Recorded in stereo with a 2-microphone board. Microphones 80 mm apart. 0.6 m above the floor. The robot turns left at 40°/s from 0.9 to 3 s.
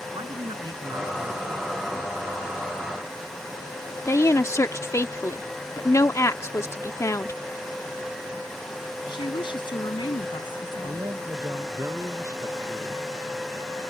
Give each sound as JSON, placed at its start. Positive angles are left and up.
{"t": 0.1, "sound": "a man speaking", "azimuth_deg": -80}
{"t": 4.0, "sound": "a woman speaking", "side_deg": 40}
{"t": 9.1, "sound": "a woman speaking", "side_deg": 80}
{"t": 10.8, "sound": "a man speaking", "side_deg": -45}